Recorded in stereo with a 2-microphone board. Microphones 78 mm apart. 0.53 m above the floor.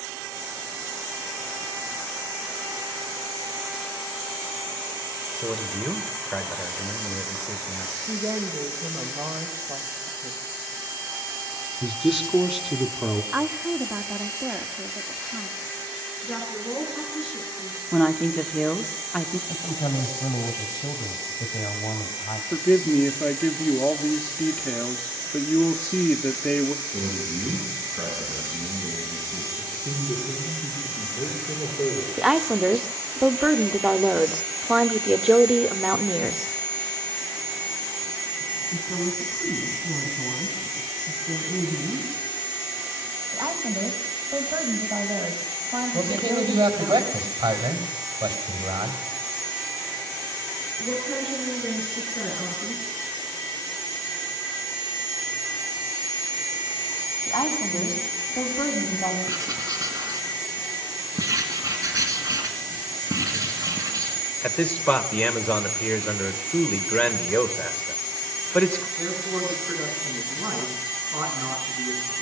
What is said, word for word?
So what did you describe that argument when you were speaking up? Surrender to the Lord prostitute. His discourse to the Pope. I heard about that on Therapies at the time. When I think of hills, I think of becoming swimming with the children, but they are warm and tight. Forgive me if I give you all these details, but you will see that they will. So what did you describe that argument when you were speaking? The Icelanders, though burdened with our loads, climbed with the agility of mountaineers. And so was the queen, Lord Thorne. The Icelanders, though burdened with our loads, climbed with the agility of mountaineers. What did they do after breakfast, partner? Questioned Rod. What time should we arrange to start, Austin? The Icelanders, though burdened with our loads. At this spot, the Amazon appears under a truly grandiose aspect. But it's therefore the production of light ought not to be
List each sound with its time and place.
5.3 s a man speaking: 10° left (ahead or behind), 1.8 m
8.1 s a woman speaking: 45° right (ahead or behind), 2 m
11.8 s a man speaking: 5° right (ahead or behind), 1.4 m
13.3 s a woman speaking: 15° right (ahead or behind), 1.1 m
16.2 s a woman speaking: centre (ahead or behind), 7 m
17.9 s a woman speaking: 10° left (ahead or behind), 1.1 m
19.5 s a man speaking: 75° left (ahead or behind), 3 m
22.5 s a man speaking: 25° left (ahead or behind), 0.7 m
26.9 s a man speaking: 30° right (ahead or behind), 9 m
29.6 s a man speaking: 40° left (ahead or behind), 6.5 m
32.2 s a woman speaking: 10° right (ahead or behind), 0.8 m
38.7 s a woman speaking: 15° left (ahead or behind), 5 m
43.3 s a woman speaking: 40° right (ahead or behind), 3 m
45.9 s a man speaking: 70° right (ahead or behind), 3.5 m
50.8 s a woman speaking: 5° left (ahead or behind), 6.5 m
57.3 s a woman speaking: 70° left (ahead or behind), 4 m
59.3 s writing: 50° right (ahead or behind), 2.5 m
64.4 s a man speaking: 20° left (ahead or behind), 1.6 m
69.0 s a man speaking: 35° right (ahead or behind), 7.5 m